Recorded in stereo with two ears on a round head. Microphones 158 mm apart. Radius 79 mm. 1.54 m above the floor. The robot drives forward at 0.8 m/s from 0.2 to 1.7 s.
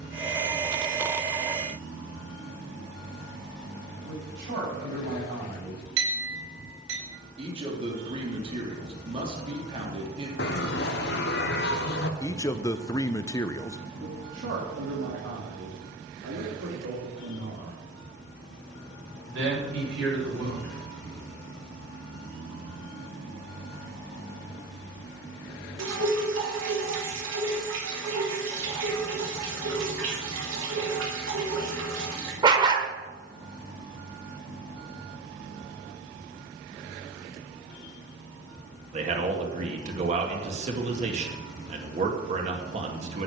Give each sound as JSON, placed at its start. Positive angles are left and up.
{"t": 4.0, "sound": "a man speaking", "side_deg": -60, "distance_m": 7.0}
{"t": 6.0, "sound": "a clink", "side_deg": -80, "distance_m": 4.5}
{"t": 7.4, "sound": "a man speaking", "side_deg": -30, "distance_m": 3.5}
{"t": 10.4, "sound": "a bell", "side_deg": 65, "distance_m": 1.2}
{"t": 12.2, "sound": "a man speaking", "side_deg": 20, "distance_m": 0.6}
{"t": 14.0, "sound": "a man speaking", "side_deg": -80, "distance_m": 2.5}
{"t": 19.3, "sound": "a man speaking", "side_deg": -80, "distance_m": 7.5}
{"t": 25.8, "sound": "dripping", "side_deg": -85, "distance_m": 3.0}
{"t": 32.4, "sound": "a dog barking", "side_deg": -25, "distance_m": 1.3}
{"t": 38.9, "sound": "a man speaking", "side_deg": -40, "distance_m": 2.0}